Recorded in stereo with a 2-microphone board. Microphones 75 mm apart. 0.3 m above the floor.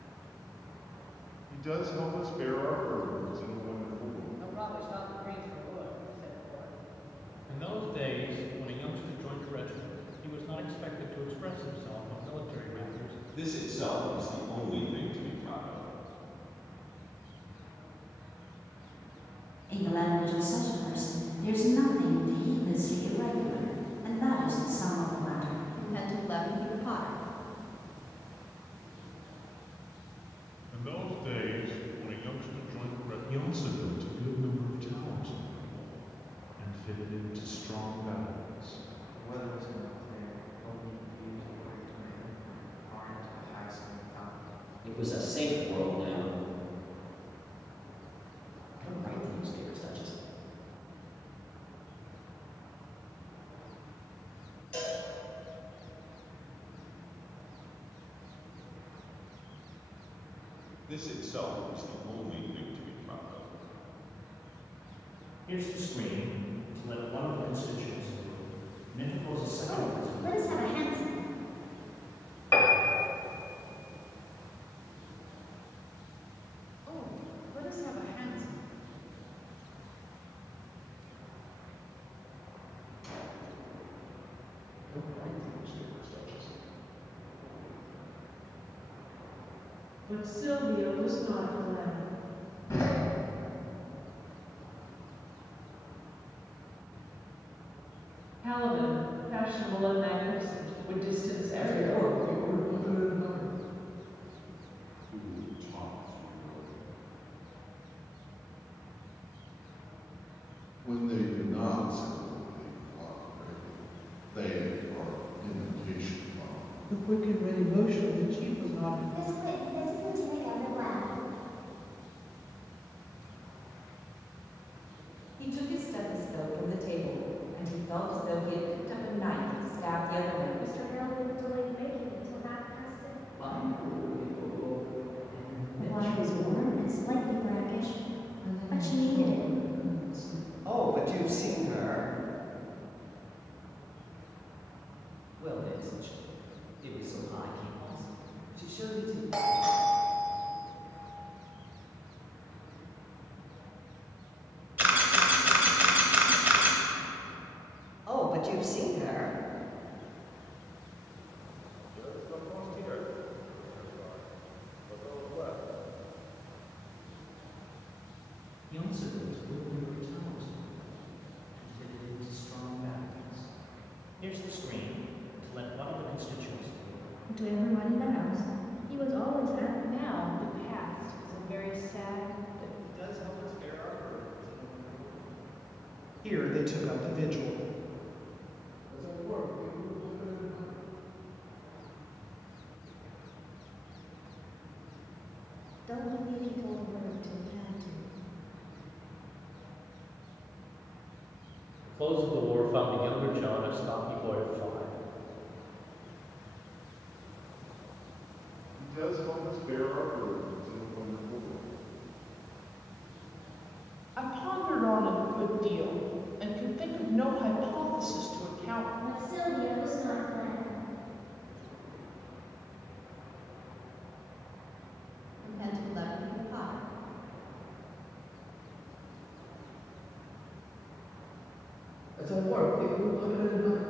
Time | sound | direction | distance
1.5 | a man speaking | centre (ahead or behind) | 1.2 m
4.4 | a man speaking | 20° right (ahead or behind) | 1.3 m
7.5 | a man speaking | 20° left (ahead or behind) | 1.0 m
13.3 | a man speaking | 5° left (ahead or behind) | 1.7 m
19.7 | a woman speaking | 30° left (ahead or behind) | 2 m
25.8 | a woman speaking | 25° left (ahead or behind) | 1.0 m
30.7 | a man speaking | 15° left (ahead or behind) | 0.9 m
33.3 | a man speaking | 15° left (ahead or behind) | 0.9 m
39.1 | a man speaking | 60° left (ahead or behind) | 1.8 m
44.8 | a man speaking | 5° right (ahead or behind) | 1.5 m
48.8 | a man speaking | 15° right (ahead or behind) | 1.9 m
54.7 | a cowbell | 15° left (ahead or behind) | 2.5 m
60.9 | a man speaking | 15° right (ahead or behind) | 1.0 m
65.5 | a man speaking | 35° left (ahead or behind) | 2 m
69.7 | a woman speaking | 20° left (ahead or behind) | 1.5 m
72.5 | a piano | 30° left (ahead or behind) | 1.2 m
76.9 | a woman speaking | 25° left (ahead or behind) | 1.1 m
83.0 | a gunshot | centre (ahead or behind) | 1.5 m
84.9 | a man speaking | 25° right (ahead or behind) | 1.2 m
90.1 | a woman speaking | 55° right (ahead or behind) | 2 m
92.7 | a door slam | 40° left (ahead or behind) | 1.7 m
98.4 | a woman speaking | 20° right (ahead or behind) | 2.5 m
101.6 | a man speaking | 35° left (ahead or behind) | 1.5 m
105.1 | a man speaking | 70° right (ahead or behind) | 2.5 m
110.8 | a man speaking | 15° left (ahead or behind) | 1.5 m
116.9 | a woman speaking | 10° left (ahead or behind) | 1.0 m
119.1 | a woman speaking | 45° right (ahead or behind) | 1.9 m
125.4 | a woman speaking | 35° left (ahead or behind) | 1.9 m
130.6 | a woman speaking | 35° left (ahead or behind) | 1.0 m
133.4 | a man speaking | 20° left (ahead or behind) | 2.5 m
135.8 | a woman speaking | 50° left (ahead or behind) | 1.6 m
138.4 | a woman speaking | 35° left (ahead or behind) | 2 m
140.7 | a man speaking | 35° right (ahead or behind) | 1.2 m
145.4 | a man speaking | 30° right (ahead or behind) | 1.5 m
149.3 | a doorbell | 10° right (ahead or behind) | 1.5 m
154.8 | a camera shutter | 25° right (ahead or behind) | 0.8 m
158.1 | a man speaking | 5° right (ahead or behind) | 0.9 m
161.9 | a man speaking | 15° left (ahead or behind) | 0.9 m
168.7 | a man speaking | 20° left (ahead or behind) | 1.7 m
174.2 | a man speaking | 25° right (ahead or behind) | 1.2 m
177.3 | a woman speaking | 5° left (ahead or behind) | 1.3 m
179.8 | a woman speaking | 20° left (ahead or behind) | 0.9 m
182.8 | a man speaking | 5° right (ahead or behind) | 1.8 m
186.2 | a man speaking | 10° right (ahead or behind) | 1.0 m
188.9 | a man speaking | 50° right (ahead or behind) | 2.5 m
195.9 | a woman speaking | 25° left (ahead or behind) | 1.1 m
201.9 | a man speaking | 30° right (ahead or behind) | 1.1 m
208.8 | a man speaking | 55° right (ahead or behind) | 2 m
214.2 | a woman speaking | 5° right (ahead or behind) | 1.2 m
219.0 | a woman speaking | 55° right (ahead or behind) | 1.9 m
225.4 | a woman speaking | 40° right (ahead or behind) | 1.4 m
232.2 | a man speaking | 25° left (ahead or behind) | 1.4 m